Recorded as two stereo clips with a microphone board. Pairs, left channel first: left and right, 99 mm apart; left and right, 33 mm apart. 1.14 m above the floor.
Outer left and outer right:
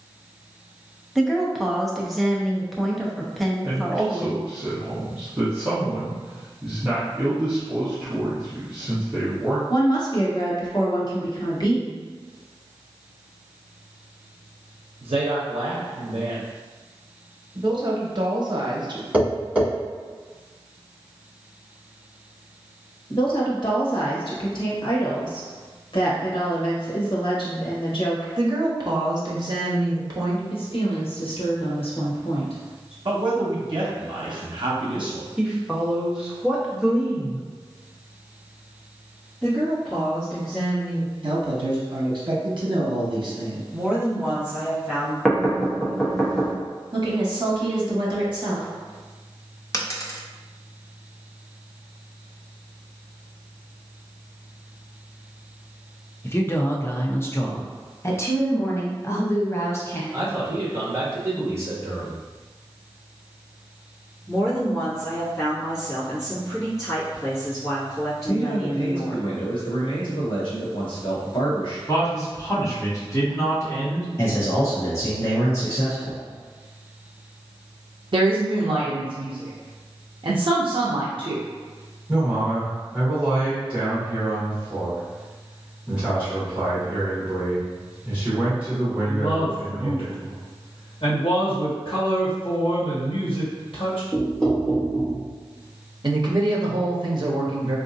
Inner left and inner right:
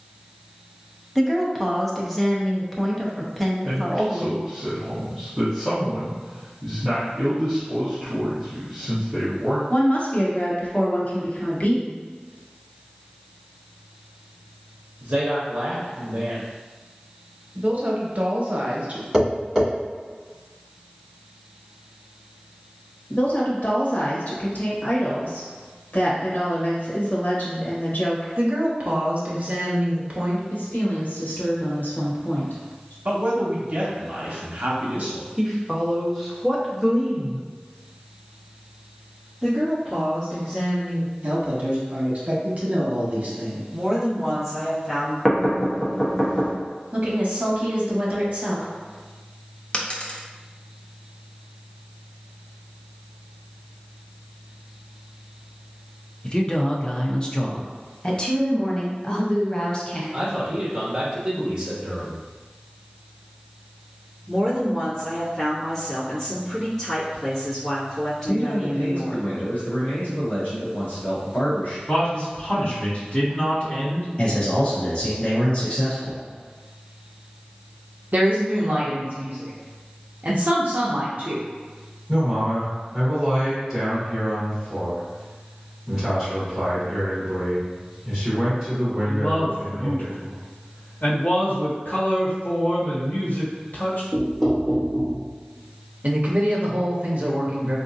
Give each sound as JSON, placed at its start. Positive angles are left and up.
{"t": 1.1, "sound": "a woman speaking", "side_deg": 0, "distance_m": 0.7}
{"t": 3.6, "sound": "a man speaking", "side_deg": -15, "distance_m": 1.1}
{"t": 9.7, "sound": "a woman speaking", "side_deg": 45, "distance_m": 0.9}
{"t": 15.0, "sound": "a man speaking", "side_deg": -65, "distance_m": 0.8}
{"t": 17.6, "sound": "a woman speaking", "side_deg": -45, "distance_m": 0.8}
{"t": 19.1, "sound": "tapping", "side_deg": -15, "distance_m": 1.9}
{"t": 23.1, "sound": "a woman speaking", "side_deg": 60, "distance_m": 0.8}
{"t": 28.4, "sound": "a woman speaking", "side_deg": -45, "distance_m": 0.9}
{"t": 30.5, "sound": "a woman speaking", "side_deg": 70, "distance_m": 0.8}
{"t": 33.0, "sound": "a man speaking", "side_deg": -55, "distance_m": 0.9}
{"t": 35.4, "sound": "a woman speaking", "side_deg": -5, "distance_m": 1.1}
{"t": 39.4, "sound": "a woman speaking", "side_deg": 5, "distance_m": 1.5}
{"t": 41.2, "sound": "a man speaking", "side_deg": -50, "distance_m": 1.0}
{"t": 43.7, "sound": "a woman speaking", "side_deg": -10, "distance_m": 1.2}
{"t": 45.2, "sound": "knocking", "side_deg": 0, "distance_m": 1.0}
{"t": 46.9, "sound": "a woman speaking", "side_deg": -45, "distance_m": 1.2}
{"t": 49.7, "sound": "a dropped coin", "side_deg": 35, "distance_m": 0.5}
{"t": 56.2, "sound": "a man speaking", "side_deg": 25, "distance_m": 0.5}
{"t": 58.0, "sound": "a woman speaking", "side_deg": 25, "distance_m": 0.7}
{"t": 60.1, "sound": "a man speaking", "side_deg": -30, "distance_m": 1.2}
{"t": 64.3, "sound": "a woman speaking", "side_deg": 5, "distance_m": 1.7}
{"t": 68.3, "sound": "a man speaking", "side_deg": 50, "distance_m": 0.9}
{"t": 71.9, "sound": "a man speaking", "side_deg": 30, "distance_m": 1.9}
{"t": 74.2, "sound": "a man speaking", "side_deg": 25, "distance_m": 0.8}
{"t": 78.1, "sound": "a woman speaking", "side_deg": -60, "distance_m": 0.6}
{"t": 82.1, "sound": "a man speaking", "side_deg": -15, "distance_m": 1.9}
{"t": 89.0, "sound": "a man speaking", "side_deg": 65, "distance_m": 1.4}
{"t": 94.1, "sound": "knocking", "side_deg": 5, "distance_m": 0.9}
{"t": 96.0, "sound": "a man speaking", "side_deg": -50, "distance_m": 0.9}